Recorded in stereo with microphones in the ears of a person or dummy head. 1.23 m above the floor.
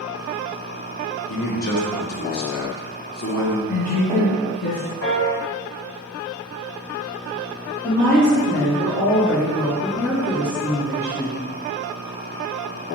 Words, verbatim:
You just atmosphere. So when people... Yes. The mind's men were already well prepared for this innovation.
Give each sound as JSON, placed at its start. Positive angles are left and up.
{"t": 1.3, "sound": "a man speaking", "side_deg": 50, "distance_m": 1.0}
{"t": 3.7, "sound": "a woman speaking", "side_deg": 45, "distance_m": 0.9}
{"t": 5.0, "sound": "a piano", "side_deg": 65, "distance_m": 1.8}
{"t": 7.8, "sound": "a woman speaking", "side_deg": 50, "distance_m": 1.5}